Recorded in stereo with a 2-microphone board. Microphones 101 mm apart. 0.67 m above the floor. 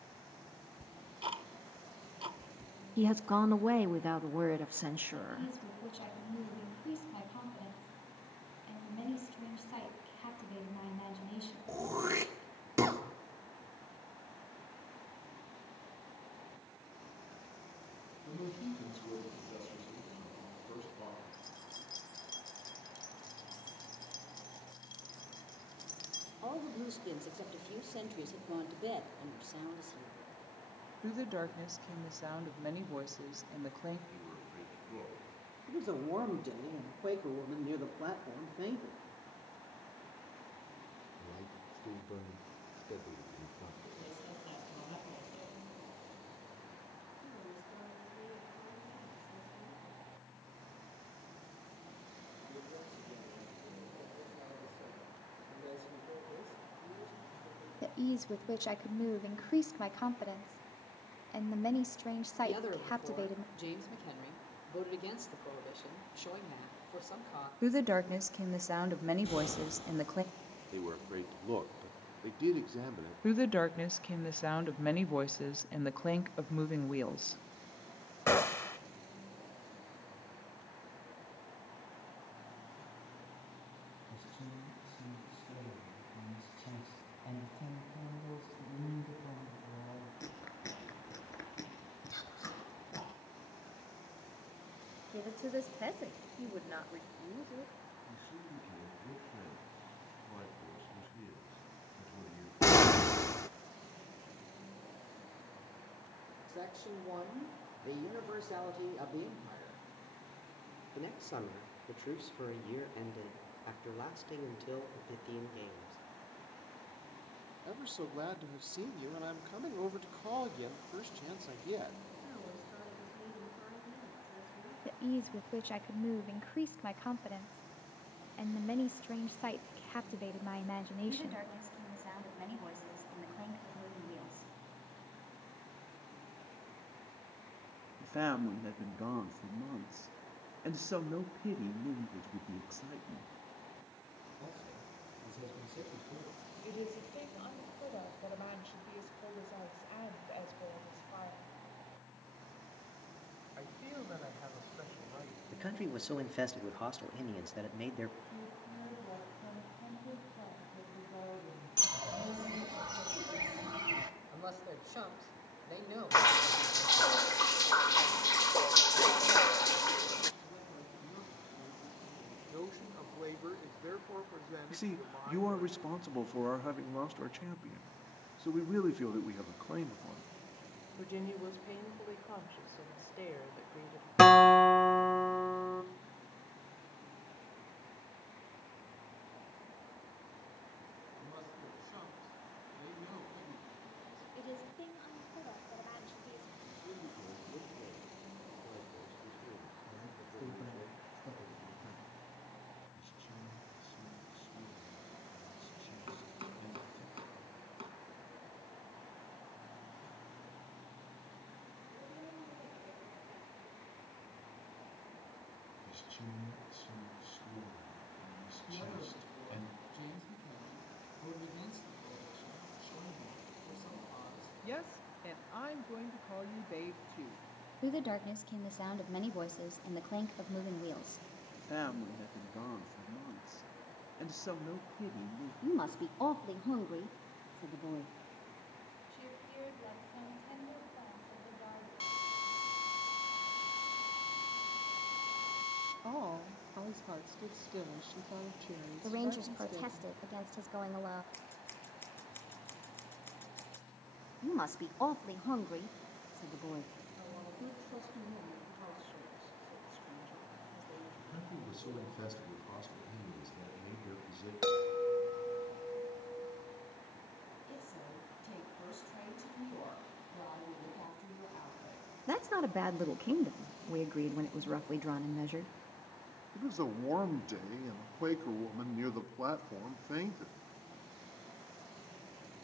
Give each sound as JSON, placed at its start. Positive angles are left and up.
{"t": 0.8, "sound": "ticking", "side_deg": -60, "distance_m": 0.5}
{"t": 3.0, "sound": "a woman speaking", "side_deg": -20, "distance_m": 0.5}
{"t": 5.1, "sound": "a woman speaking", "side_deg": 70, "distance_m": 5.5}
{"t": 11.7, "sound": "throat clearing", "side_deg": -30, "distance_m": 2.0}
{"t": 18.2, "sound": "a man speaking", "side_deg": 75, "distance_m": 8.0}
{"t": 21.3, "sound": "keys jangling", "side_deg": 45, "distance_m": 2.5}
{"t": 26.4, "sound": "a woman speaking", "side_deg": -60, "distance_m": 2.0}
{"t": 31.0, "sound": "a woman speaking", "side_deg": -40, "distance_m": 1.1}
{"t": 34.1, "sound": "a man speaking", "side_deg": 0, "distance_m": 8.0}
{"t": 35.7, "sound": "a man speaking", "side_deg": -55, "distance_m": 1.6}
{"t": 41.2, "sound": "a man speaking", "side_deg": 60, "distance_m": 2.0}
{"t": 43.8, "sound": "a woman speaking", "side_deg": 75, "distance_m": 9.0}
{"t": 47.2, "sound": "a woman speaking", "side_deg": 70, "distance_m": 9.0}
{"t": 52.5, "sound": "a man speaking", "side_deg": -85, "distance_m": 8.0}
{"t": 57.8, "sound": "a woman speaking", "side_deg": 35, "distance_m": 1.1}
{"t": 62.4, "sound": "a man speaking", "side_deg": 65, "distance_m": 2.5}
{"t": 67.6, "sound": "a woman speaking", "side_deg": -30, "distance_m": 0.9}
{"t": 69.2, "sound": "an explosion", "side_deg": 70, "distance_m": 7.0}
{"t": 70.7, "sound": "a man speaking", "side_deg": -55, "distance_m": 1.1}
{"t": 73.2, "sound": "a woman speaking", "side_deg": 10, "distance_m": 0.6}
{"t": 78.3, "sound": "a gunshot", "side_deg": 25, "distance_m": 0.7}
{"t": 84.1, "sound": "a man speaking", "side_deg": 65, "distance_m": 4.0}
{"t": 90.2, "sound": "chewing", "side_deg": 30, "distance_m": 4.5}
{"t": 92.1, "sound": "whispering", "side_deg": 35, "distance_m": 3.5}
{"t": 95.1, "sound": "a woman speaking", "side_deg": -25, "distance_m": 1.3}
{"t": 98.1, "sound": "a man speaking", "side_deg": 20, "distance_m": 4.5}
{"t": 102.6, "sound": "an explosion", "side_deg": 30, "distance_m": 0.6}
{"t": 106.5, "sound": "a man speaking", "side_deg": -50, "distance_m": 1.8}
{"t": 111.0, "sound": "a man speaking", "side_deg": 65, "distance_m": 2.0}
{"t": 117.7, "sound": "a man speaking", "side_deg": -55, "distance_m": 1.1}
{"t": 122.2, "sound": "a woman speaking", "side_deg": -10, "distance_m": 8.0}
{"t": 124.8, "sound": "a woman speaking", "side_deg": 15, "distance_m": 0.5}
{"t": 131.1, "sound": "a woman speaking", "side_deg": -20, "distance_m": 4.5}
{"t": 138.0, "sound": "a woman speaking", "side_deg": -30, "distance_m": 1.1}
{"t": 144.4, "sound": "a man speaking", "side_deg": -65, "distance_m": 6.5}
{"t": 146.6, "sound": "a woman speaking", "side_deg": 75, "distance_m": 2.5}
{"t": 153.6, "sound": "a man speaking", "side_deg": -25, "distance_m": 3.0}
{"t": 155.5, "sound": "a man speaking", "side_deg": -5, "distance_m": 1.4}
{"t": 158.2, "sound": "a woman speaking", "side_deg": 65, "distance_m": 5.0}
{"t": 161.8, "sound": "a bird", "side_deg": -45, "distance_m": 1.1}
{"t": 164.3, "sound": "a man speaking", "side_deg": -35, "distance_m": 3.5}
{"t": 166.1, "sound": "dripping", "side_deg": 35, "distance_m": 0.5}
{"t": 170.4, "sound": "a woman speaking", "side_deg": 75, "distance_m": 6.5}
{"t": 172.5, "sound": "a man speaking", "side_deg": -40, "distance_m": 1.6}
{"t": 174.7, "sound": "a man speaking", "side_deg": -5, "distance_m": 1.1}
{"t": 181.0, "sound": "a woman speaking", "side_deg": 20, "distance_m": 1.8}
{"t": 184.2, "sound": "a guitar", "side_deg": 5, "distance_m": 0.7}
{"t": 191.2, "sound": "a man speaking", "side_deg": -40, "distance_m": 6.5}
{"t": 194.3, "sound": "a woman speaking", "side_deg": 55, "distance_m": 1.7}
{"t": 196.6, "sound": "a man speaking", "side_deg": 60, "distance_m": 2.0}
{"t": 199.9, "sound": "a man speaking", "side_deg": 35, "distance_m": 6.5}
{"t": 202.9, "sound": "a man speaking", "side_deg": 80, "distance_m": 4.0}
{"t": 206.1, "sound": "chopping", "side_deg": -65, "distance_m": 5.0}
{"t": 211.9, "sound": "a woman speaking", "side_deg": -60, "distance_m": 8.5}
{"t": 215.8, "sound": "a man speaking", "side_deg": 75, "distance_m": 4.5}
{"t": 218.7, "sound": "a man speaking", "side_deg": 55, "distance_m": 5.0}
{"t": 224.6, "sound": "a woman speaking", "side_deg": 20, "distance_m": 0.9}
{"t": 227.8, "sound": "a woman speaking", "side_deg": 45, "distance_m": 0.9}
{"t": 231.6, "sound": "a woman speaking", "side_deg": 30, "distance_m": 1.2}
{"t": 235.6, "sound": "a woman speaking", "side_deg": 50, "distance_m": 0.8}
{"t": 239.1, "sound": "a woman speaking", "side_deg": 75, "distance_m": 4.5}
{"t": 242.0, "sound": "a drill", "side_deg": 65, "distance_m": 2.5}
{"t": 246.0, "sound": "a woman speaking", "side_deg": -55, "distance_m": 0.9}
{"t": 249.0, "sound": "a woman speaking", "side_deg": -40, "distance_m": 0.6}
{"t": 251.3, "sound": "scissors", "side_deg": 20, "distance_m": 4.5}
{"t": 254.4, "sound": "a woman speaking", "side_deg": 20, "distance_m": 0.8}
{"t": 257.2, "sound": "a woman speaking", "side_deg": -85, "distance_m": 8.5}
{"t": 261.2, "sound": "a man speaking", "side_deg": 45, "distance_m": 5.0}
{"t": 264.6, "sound": "a chime", "side_deg": -40, "distance_m": 4.5}
{"t": 267.7, "sound": "a woman speaking", "side_deg": 80, "distance_m": 5.0}
{"t": 272.3, "sound": "a woman speaking", "side_deg": -25, "distance_m": 0.6}
{"t": 276.6, "sound": "a man speaking", "side_deg": -35, "distance_m": 1.2}